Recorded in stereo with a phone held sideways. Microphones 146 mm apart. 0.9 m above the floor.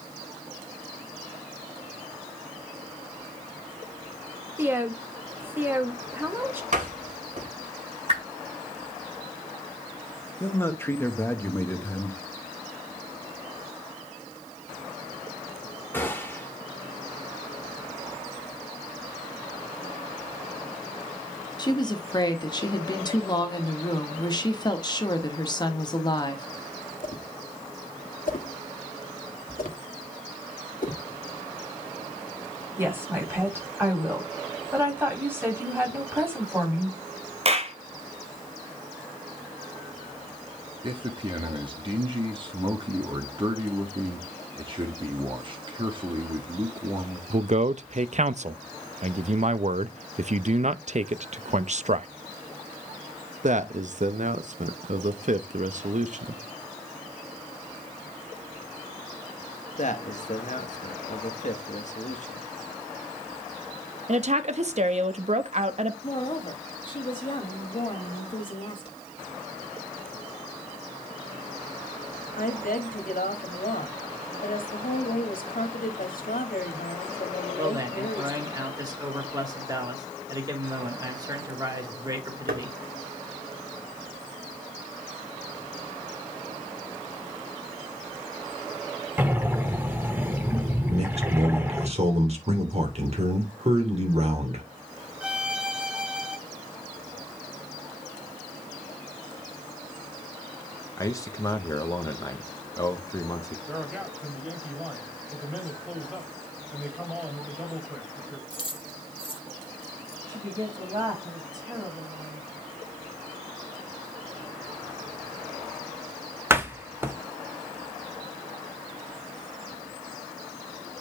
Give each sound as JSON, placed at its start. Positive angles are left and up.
{"t": 4.6, "sound": "a woman speaking", "side_deg": -15, "distance_m": 1.1}
{"t": 6.7, "sound": "a door slam", "side_deg": -60, "distance_m": 3.5}
{"t": 8.1, "sound": "a whoosh", "side_deg": -45, "distance_m": 5.0}
{"t": 10.4, "sound": "a man speaking", "side_deg": 15, "distance_m": 1.3}
{"t": 15.9, "sound": "a gunshot", "side_deg": 15, "distance_m": 1.8}
{"t": 21.6, "sound": "a woman speaking", "side_deg": 30, "distance_m": 1.6}
{"t": 27.0, "sound": "a whoosh", "side_deg": 65, "distance_m": 1.5}
{"t": 32.8, "sound": "a woman speaking", "side_deg": -15, "distance_m": 5.0}
{"t": 37.5, "sound": "a clap", "side_deg": -45, "distance_m": 1.0}
{"t": 40.8, "sound": "a man speaking", "side_deg": -35, "distance_m": 1.3}
{"t": 47.3, "sound": "a man speaking", "side_deg": -55, "distance_m": 0.6}
{"t": 53.4, "sound": "a man speaking", "side_deg": -55, "distance_m": 0.6}
{"t": 59.8, "sound": "a man speaking", "side_deg": 60, "distance_m": 1.4}
{"t": 64.1, "sound": "a woman speaking", "side_deg": -50, "distance_m": 1.1}
{"t": 66.0, "sound": "a woman speaking", "side_deg": 35, "distance_m": 2.0}
{"t": 72.4, "sound": "a woman speaking", "side_deg": 75, "distance_m": 1.8}
{"t": 77.6, "sound": "a man speaking", "side_deg": -25, "distance_m": 3.0}
{"t": 82.5, "sound": "knocking", "side_deg": -85, "distance_m": 2.0}
{"t": 89.2, "sound": "breathing", "side_deg": -15, "distance_m": 1.2}
{"t": 90.9, "sound": "a man speaking", "side_deg": -45, "distance_m": 3.0}
{"t": 95.2, "sound": "a violin", "side_deg": -10, "distance_m": 1.8}
{"t": 101.0, "sound": "a man speaking", "side_deg": 20, "distance_m": 0.9}
{"t": 103.7, "sound": "a man speaking", "side_deg": -10, "distance_m": 5.0}
{"t": 108.5, "sound": "keys jangling", "side_deg": 35, "distance_m": 1.9}
{"t": 110.3, "sound": "a woman speaking", "side_deg": -30, "distance_m": 5.5}
{"t": 116.5, "sound": "a door slam", "side_deg": -15, "distance_m": 1.3}